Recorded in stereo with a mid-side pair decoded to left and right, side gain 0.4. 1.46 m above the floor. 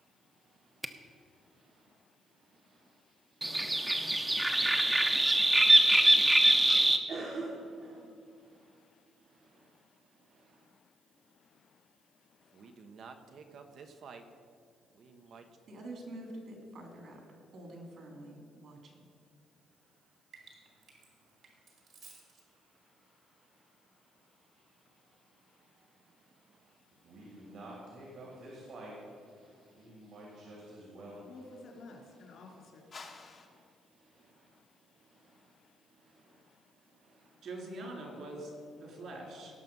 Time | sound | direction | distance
0.8 | a camera shutter | 10° right | 0.8 m
3.4 | a bird | 15° right | 1.0 m
7.1 | a cough | 65° right | 1.9 m
12.4 | a man speaking | 65° right | 1.1 m
15.7 | a woman speaking | 65° right | 3 m
20.3 | dripping | 65° right | 3 m
21.7 | a dropped coin | 70° right | 2.5 m
26.9 | a man speaking | 70° right | 3 m
31.3 | a woman speaking | 65° left | 3 m
32.9 | a whoosh | 45° left | 1.3 m
37.4 | a woman speaking | 70° right | 3.5 m